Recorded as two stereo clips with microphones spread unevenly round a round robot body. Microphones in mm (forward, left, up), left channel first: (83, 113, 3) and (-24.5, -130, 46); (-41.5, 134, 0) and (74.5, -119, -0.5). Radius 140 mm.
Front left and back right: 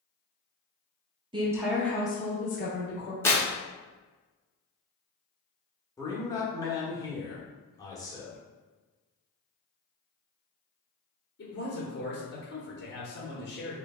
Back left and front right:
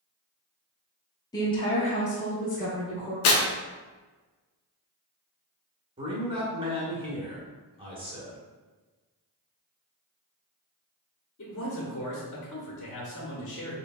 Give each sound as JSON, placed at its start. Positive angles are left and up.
{"t": 1.3, "sound": "a woman speaking", "azimuth_deg": 175, "distance_m": 0.7}
{"t": 3.2, "sound": "tearing paper", "azimuth_deg": 140, "distance_m": 0.7}
{"t": 6.0, "sound": "a man speaking", "azimuth_deg": 0, "distance_m": 1.2}
{"t": 11.4, "sound": "a man speaking", "azimuth_deg": 95, "distance_m": 1.1}